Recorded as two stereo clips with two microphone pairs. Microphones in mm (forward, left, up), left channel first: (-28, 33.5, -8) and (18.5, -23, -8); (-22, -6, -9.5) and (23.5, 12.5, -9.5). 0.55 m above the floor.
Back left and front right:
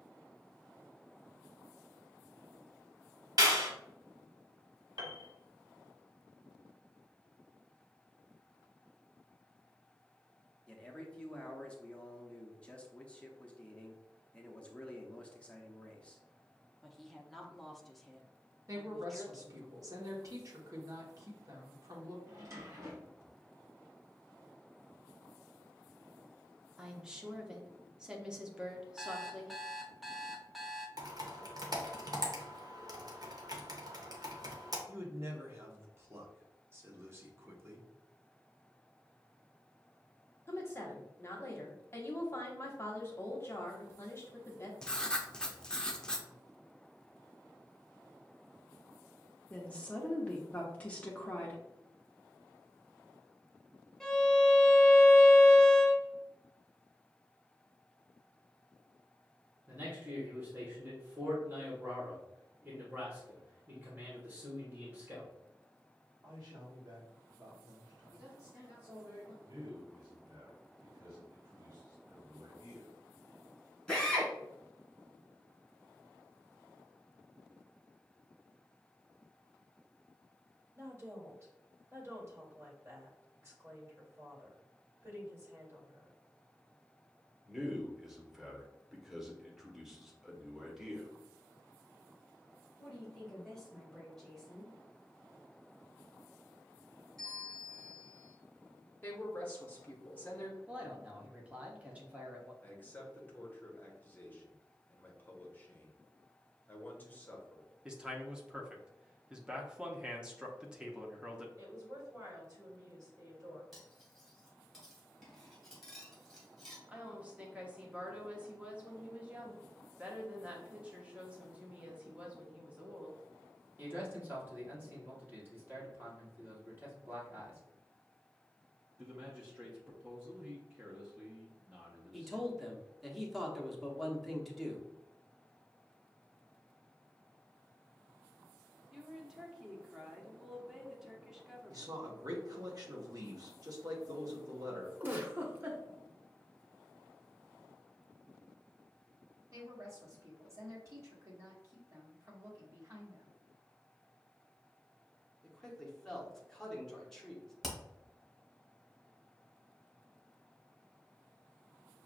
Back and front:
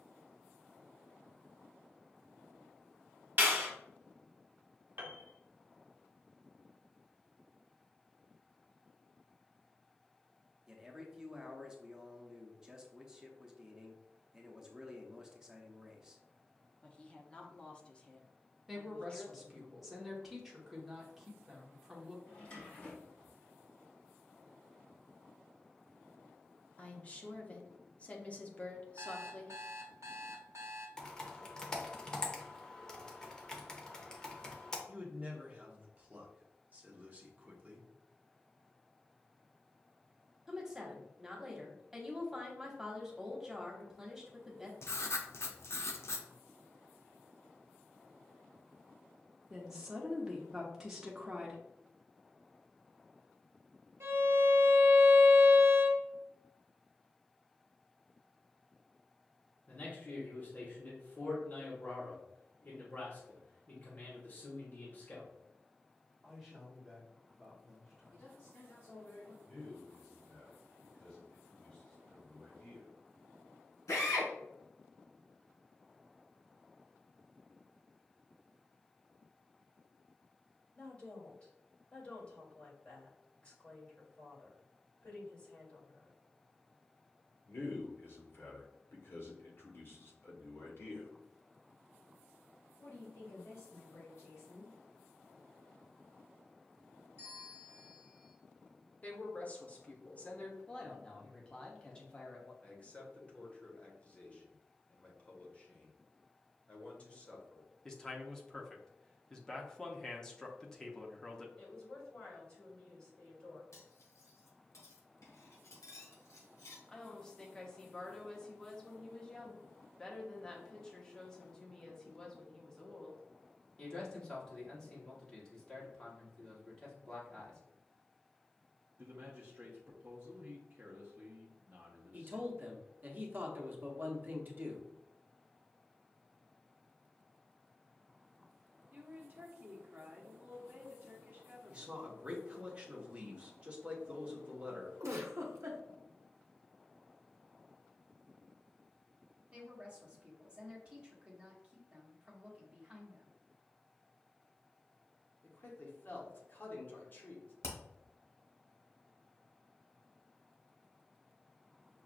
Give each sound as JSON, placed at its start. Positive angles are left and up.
{"t": 3.4, "sound": "a clap", "azimuth_deg": -20, "distance_m": 1.5}
{"t": 5.0, "sound": "a piano", "azimuth_deg": -20, "distance_m": 0.9}
{"t": 10.7, "sound": "a man speaking", "azimuth_deg": 80, "distance_m": 0.6}
{"t": 16.8, "sound": "a woman speaking", "azimuth_deg": -145, "distance_m": 0.6}
{"t": 18.7, "sound": "a woman speaking", "azimuth_deg": -60, "distance_m": 1.0}
{"t": 22.3, "sound": "a drawer", "azimuth_deg": -95, "distance_m": 1.8}
{"t": 26.8, "sound": "a woman speaking", "azimuth_deg": -125, "distance_m": 0.7}
{"t": 29.0, "sound": "an alarm clock", "azimuth_deg": 40, "distance_m": 0.6}
{"t": 31.0, "sound": "typing on a keyboard", "azimuth_deg": -80, "distance_m": 0.7}
{"t": 34.9, "sound": "a man speaking", "azimuth_deg": -15, "distance_m": 0.9}
{"t": 40.5, "sound": "a woman speaking", "azimuth_deg": 100, "distance_m": 1.1}
{"t": 44.8, "sound": "writing", "azimuth_deg": -155, "distance_m": 0.6}
{"t": 49.5, "sound": "a woman speaking", "azimuth_deg": 95, "distance_m": 0.8}
{"t": 54.0, "sound": "a violin", "azimuth_deg": 50, "distance_m": 0.9}
{"t": 59.7, "sound": "a man speaking", "azimuth_deg": -110, "distance_m": 1.2}
{"t": 66.2, "sound": "a man speaking", "azimuth_deg": -70, "distance_m": 1.6}
{"t": 68.1, "sound": "a man speaking", "azimuth_deg": -105, "distance_m": 1.9}
{"t": 69.4, "sound": "a man speaking", "azimuth_deg": -90, "distance_m": 1.9}
{"t": 73.9, "sound": "a drill", "azimuth_deg": -150, "distance_m": 2.0}
{"t": 80.8, "sound": "a woman speaking", "azimuth_deg": -100, "distance_m": 2.0}
{"t": 87.5, "sound": "a man speaking", "azimuth_deg": -135, "distance_m": 1.2}
{"t": 92.8, "sound": "a woman speaking", "azimuth_deg": -145, "distance_m": 1.7}
{"t": 97.2, "sound": "a bell", "azimuth_deg": 50, "distance_m": 1.1}
{"t": 99.0, "sound": "a woman speaking", "azimuth_deg": 175, "distance_m": 0.8}
{"t": 100.7, "sound": "a man speaking", "azimuth_deg": -105, "distance_m": 0.7}
{"t": 102.6, "sound": "a man speaking", "azimuth_deg": 170, "distance_m": 0.9}
{"t": 107.8, "sound": "a man speaking", "azimuth_deg": -105, "distance_m": 0.7}
{"t": 111.6, "sound": "a woman speaking", "azimuth_deg": -95, "distance_m": 2.0}
{"t": 113.7, "sound": "cutlery clinking", "azimuth_deg": -145, "distance_m": 1.7}
{"t": 116.9, "sound": "a woman speaking", "azimuth_deg": -100, "distance_m": 0.6}
{"t": 123.8, "sound": "a man speaking", "azimuth_deg": -90, "distance_m": 1.5}
{"t": 129.0, "sound": "a man speaking", "azimuth_deg": 5, "distance_m": 0.8}
{"t": 132.1, "sound": "a man speaking", "azimuth_deg": 40, "distance_m": 0.8}
{"t": 138.9, "sound": "a woman speaking", "azimuth_deg": 30, "distance_m": 0.9}
{"t": 141.7, "sound": "a man speaking", "azimuth_deg": -35, "distance_m": 1.0}
{"t": 145.0, "sound": "a giggle", "azimuth_deg": 10, "distance_m": 0.8}
{"t": 149.5, "sound": "a woman speaking", "azimuth_deg": -35, "distance_m": 1.3}
{"t": 155.4, "sound": "a man speaking", "azimuth_deg": -150, "distance_m": 1.1}
{"t": 157.6, "sound": "hammering", "azimuth_deg": -140, "distance_m": 0.9}